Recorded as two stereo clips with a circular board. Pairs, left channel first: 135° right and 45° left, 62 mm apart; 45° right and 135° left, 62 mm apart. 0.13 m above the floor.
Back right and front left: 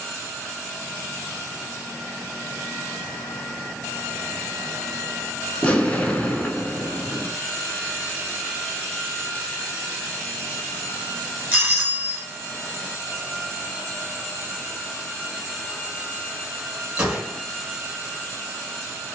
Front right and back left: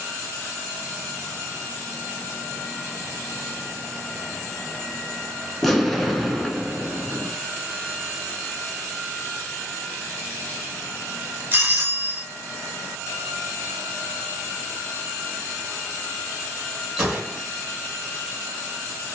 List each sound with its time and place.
5.6 s an explosion: 130° right, 0.8 m
11.5 s a doorbell: 105° left, 1.9 m
17.0 s a gunshot: 90° left, 1.5 m